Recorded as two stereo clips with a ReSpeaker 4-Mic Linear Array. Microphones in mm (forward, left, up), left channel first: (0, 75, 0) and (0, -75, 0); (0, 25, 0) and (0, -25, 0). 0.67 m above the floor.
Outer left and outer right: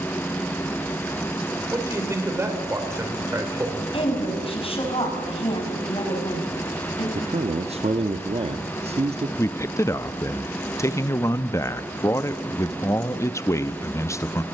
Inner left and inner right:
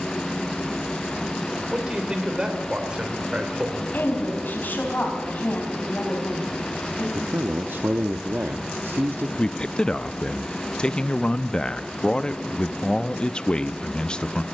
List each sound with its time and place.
1.7 s a man speaking: 20° right (ahead or behind), 3 m
3.9 s a woman speaking: 40° left (ahead or behind), 5 m
7.2 s a man speaking: 45° right (ahead or behind), 0.9 m
9.4 s a man speaking: 20° left (ahead or behind), 0.5 m